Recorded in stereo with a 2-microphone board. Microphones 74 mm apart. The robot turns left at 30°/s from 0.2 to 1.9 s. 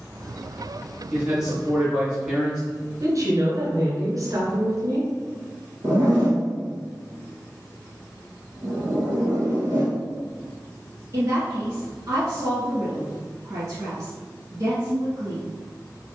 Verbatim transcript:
He's been supported by his parents. Didn't you know that Mandy was stopping with me? In that case, I've solved the riddle, cried Scraps, dancing with glee.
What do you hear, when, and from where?
1.1 s a man speaking: 15° right (ahead or behind), 1.9 m; by 2.6 s 5° right (ahead or behind), 1.9 m
3.0 s a woman speaking: 50° right (ahead or behind), 1.8 m
5.8 s a zipper: 50° right (ahead or behind), 1.7 m
11.1 s a woman speaking: 45° right (ahead or behind), 1.8 m